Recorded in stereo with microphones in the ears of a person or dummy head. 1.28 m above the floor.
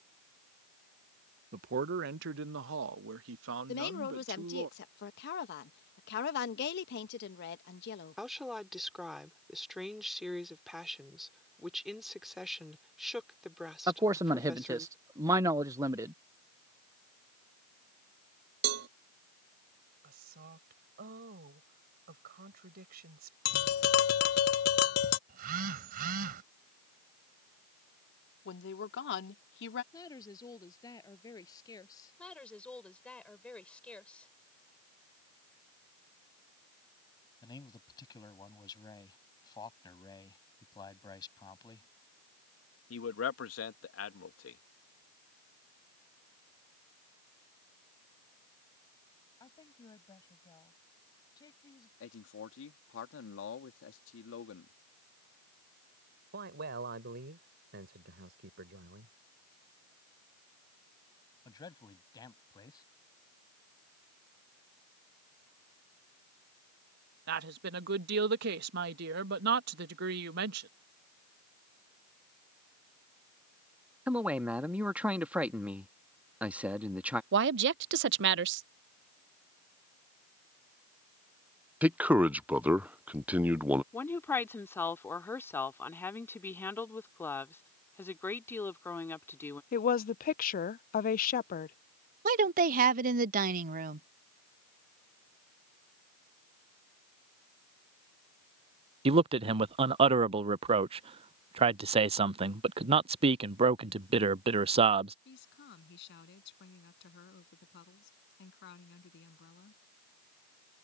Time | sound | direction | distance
1.5 | a man speaking | 40° right (ahead or behind) | ?
3.7 | a woman speaking | 60° left (ahead or behind) | ?
8.2 | a woman speaking | 5° right (ahead or behind) | ?
13.9 | a man speaking | 20° right (ahead or behind) | ?
18.6 | a cowbell | 60° right (ahead or behind) | ?
20.0 | a woman speaking | 50° right (ahead or behind) | ?
23.4 | tapping | 60° left (ahead or behind) | ?
25.3 | a phone buzzing | 45° right (ahead or behind) | ?
28.4 | a woman speaking | 75° left (ahead or behind) | ?
29.9 | a woman speaking | 20° left (ahead or behind) | ?
32.2 | a woman speaking | 5° left (ahead or behind) | ?
37.4 | a man speaking | 25° left (ahead or behind) | ?
42.9 | a man speaking | 70° left (ahead or behind) | ?
49.4 | a woman speaking | 25° left (ahead or behind) | ?
52.0 | a man speaking | 85° left | ?
56.3 | a man speaking | 55° right (ahead or behind) | ?
61.5 | a man speaking | 25° left (ahead or behind) | ?
67.3 | a woman speaking | 60° right (ahead or behind) | ?
74.1 | a man speaking | 5° right (ahead or behind) | ?
77.3 | a woman speaking | 70° right (ahead or behind) | ?
81.8 | a man speaking | 5° right (ahead or behind) | ?
83.9 | a woman speaking | 15° left (ahead or behind) | ?
89.7 | a woman speaking | 45° left (ahead or behind) | ?
92.2 | a woman speaking | 50° right (ahead or behind) | ?
99.0 | a man speaking | 30° right (ahead or behind) | ?
105.2 | a woman speaking | 70° left (ahead or behind) | ?